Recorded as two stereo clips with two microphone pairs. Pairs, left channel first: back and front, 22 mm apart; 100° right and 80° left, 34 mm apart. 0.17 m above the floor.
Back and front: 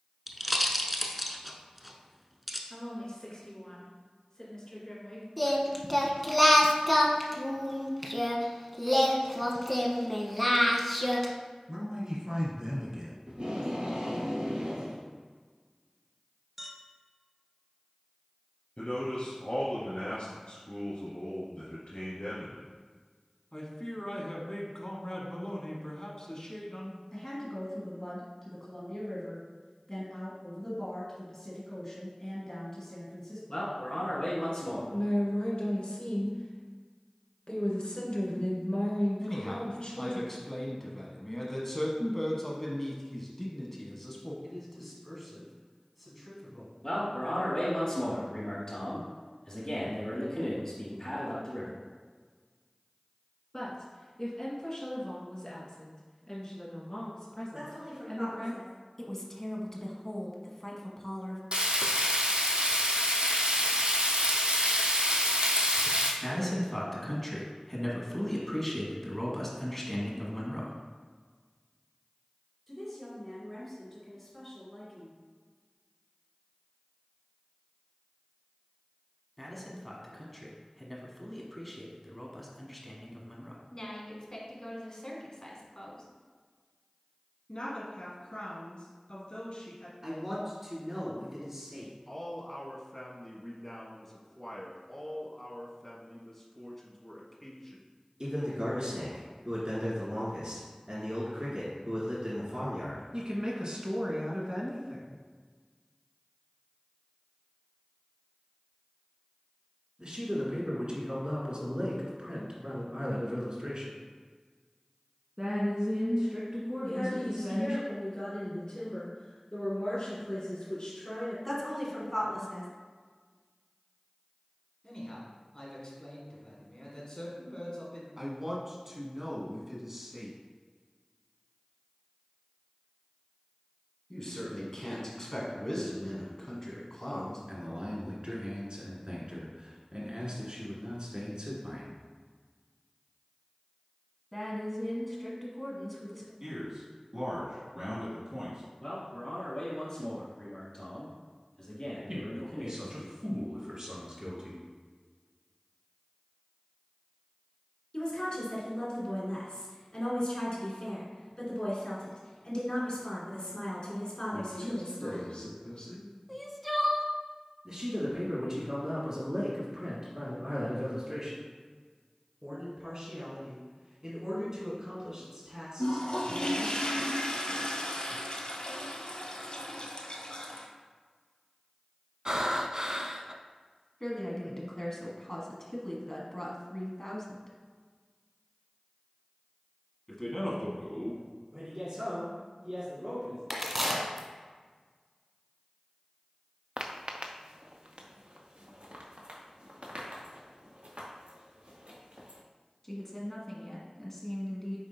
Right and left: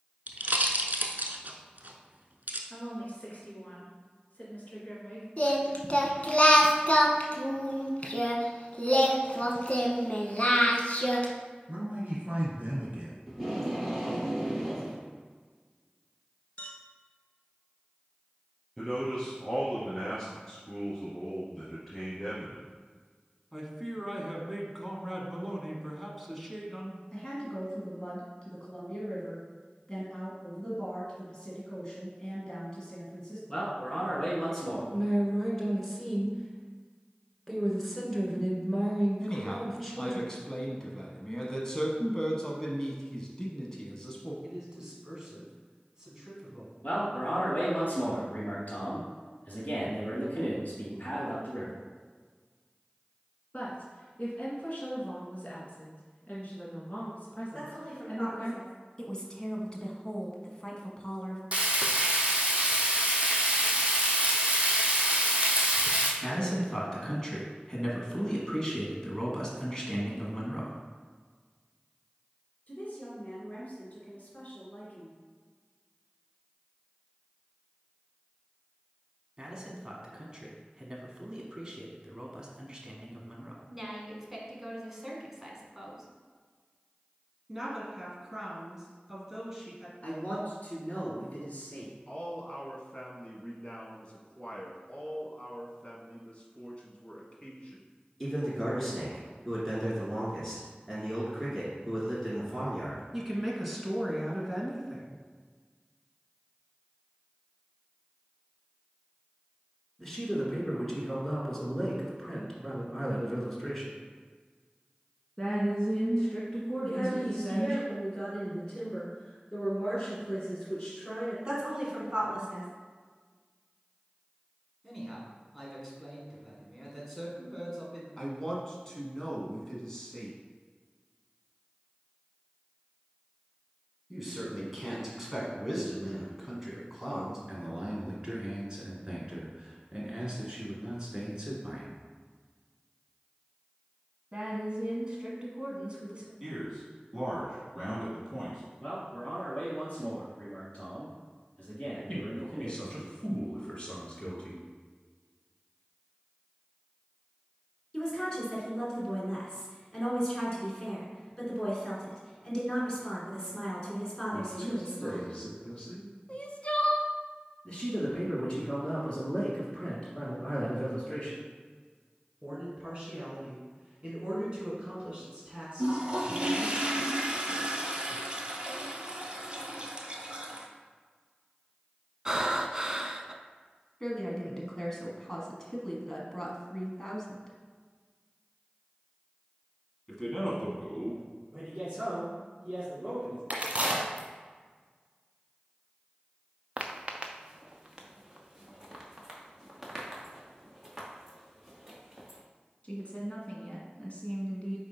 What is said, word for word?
I'm only sixty-one, said Mister Grimwig. Where might he find them again? To notice all the monastic schools of old that attained eminence. I fear I have made Comrade Maloney perhaps a shade un... I had to go through the mud to the Columbia River, then out over the bar to the Pacific Ocean and down to San Francisco. Well, we're on our way once more. When I arrived on the scene, they were the center of an admiring Anyhow, crowd of children. I've explained to Vladimir that certain birds are beneath his dignity as a sport. It is dispersive, centrifugal. Well, we're on our way once more, remarked Tom, as again they were in the canoes being paddled up the river. But if M. Fauchelevent was absent, M. Gillenormand was present. That's only for the grand... It was terrible to behold the frightful pallor of... Madison thought the country had never fully appreciated the robust understanding of Monroe. To this young man, Ramsden took an especial liking. Madison thought the country had never fully appreciated the robust understanding of Monroe. Now you expect to go to the circus, I suppose. Not of half-crowns, of those she had... I want to know if it is safe. All our family renown was acquired. All our family misfortunes were occasioned. Even the garter snake, who had been there the longest, and the old cricket, who had lived in the farmyard. You can make a story out of anything. The sheet of the paper which he held up was a lake of print rather than island of illustration. That is in strict accordance with the Spanish. When we got into the timber, there were marshy places which tried to... That's only from thoughtlessness. Anyhow, I've explained to Vladimir that certain birds are been... I want to know if it is safe. You certainly can't expect wisdom in a country of clouds. And the lion licked her hands and thanked her, and asked if she would not stay and sit by him. That is in strict accordance with his... Ears, large, round at the points. Well, we're on our way once more, remarked Tom, as again... You would not be such a fool if her son is guilty. He was conscious that he loved the boy less, and always tried to be fair, but the boy felt it, and did not respond with a smile to his father's chilly smile. Please don't! The sheet of the paper which he held up was a lake of print rather than island of illustration. Ordered partiality. In order to accomplish its task. Surely I didn't declare so positively that I'd brought three thousand. If they none of them go... When he gets home, he has the rope in his... She had said nothing yet, and seemed indeed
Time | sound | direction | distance
0.3 | a pop | 85° left | 0.7 m
2.7 | a woman speaking | 130° right | 2 m
5.4 | singing | 90° right | 0.9 m
11.7 | a man speaking | 50° left | 1.8 m
13.3 | tape being pulled | 5° right | 2.5 m
16.6 | a clink | 90° right | 0.9 m
18.8 | a man speaking | 175° left | 2.5 m
23.5 | a man speaking | straight behind | 1.1 m
27.1 | a woman speaking | 135° right | 1.5 m
33.5 | a man speaking | 175° right | 1.8 m
34.9 | a woman speaking | straight behind | 1.7 m
39.2 | a man speaking | 135° right | 1.1 m
44.4 | a man speaking | 105° left | 1.7 m
46.8 | a man speaking | 135° right | 2 m
53.5 | a woman speaking | 140° right | 1.6 m
57.5 | a woman speaking | 40° right | 1.8 m
59.0 | a woman speaking | 130° right | 1.1 m
61.5 | frying | 30° left | 1.2 m
66.2 | a man speaking | 115° right | 1.5 m
72.7 | a woman speaking | 105° right | 2.0 m
79.4 | a man speaking | 95° left | 1.0 m
83.7 | a woman speaking | 155° left | 1.4 m
87.5 | a woman speaking | 170° left | 1.9 m
90.0 | a man speaking | 70° right | 1.4 m
92.1 | a man speaking | 115° right | 1.3 m
98.2 | a man speaking | 20° right | 1.8 m
103.1 | a woman speaking | 10° right | 1.4 m
110.0 | a man speaking | 20° right | 2.0 m
115.4 | a woman speaking | 30° right | 1.4 m
116.8 | a woman speaking | 165° right | 2 m
121.5 | a woman speaking | 100° left | 1.4 m
124.8 | a man speaking | 175° right | 1.8 m
128.2 | a man speaking | 45° right | 1.5 m
134.1 | a man speaking | 160° left | 1.5 m
137.5 | a man speaking | 20° left | 1.9 m
144.3 | a woman speaking | 100° left | 1.4 m
146.4 | a man speaking | 5° right | 1.7 m
148.8 | a man speaking | 145° right | 2.5 m
152.1 | a man speaking | 40° right | 2 m
157.9 | a woman speaking | 160° right | 2.5 m
164.3 | a man speaking | 150° right | 2.5 m
166.3 | crying | 90° right | 0.5 m
167.7 | a man speaking | 40° right | 1.5 m
172.4 | a man speaking | 35° left | 1.8 m
175.8 | a toilet flushing | 140° left | 1.0 m
182.2 | breathing | 20° left | 0.5 m
184.0 | a woman speaking | 155° right | 1.1 m
190.1 | a man speaking | 160° right | 1.4 m
191.5 | a man speaking | 20° left | 2.5 m
193.5 | a crack | 80° left | 1.3 m
196.8 | footsteps | 30° left | 0.7 m
202.8 | a woman speaking | 115° right | 1.5 m